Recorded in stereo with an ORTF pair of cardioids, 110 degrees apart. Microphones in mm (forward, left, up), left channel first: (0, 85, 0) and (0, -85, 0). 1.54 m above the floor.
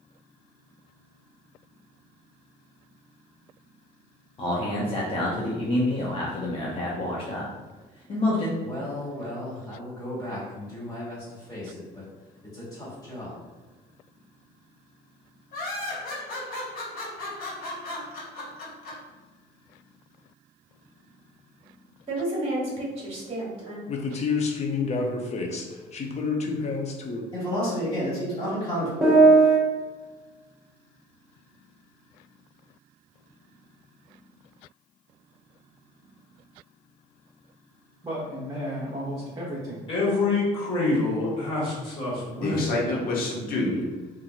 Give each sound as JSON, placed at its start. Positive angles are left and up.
{"t": 4.4, "sound": "a man speaking", "azimuth_deg": 35, "distance_m": 0.6}
{"t": 8.6, "sound": "a man speaking", "azimuth_deg": 20, "distance_m": 1.9}
{"t": 15.5, "sound": "laughter", "azimuth_deg": 60, "distance_m": 1.5}
{"t": 22.1, "sound": "a woman speaking", "azimuth_deg": -35, "distance_m": 1.2}
{"t": 23.9, "sound": "a man speaking", "azimuth_deg": 40, "distance_m": 0.6}
{"t": 27.3, "sound": "a man speaking", "azimuth_deg": 35, "distance_m": 1.8}
{"t": 29.0, "sound": "a piano", "azimuth_deg": -5, "distance_m": 0.9}
{"t": 38.0, "sound": "a man speaking", "azimuth_deg": -20, "distance_m": 1.0}
{"t": 39.9, "sound": "a man speaking", "azimuth_deg": 30, "distance_m": 1.6}
{"t": 42.4, "sound": "a man speaking", "azimuth_deg": 65, "distance_m": 0.9}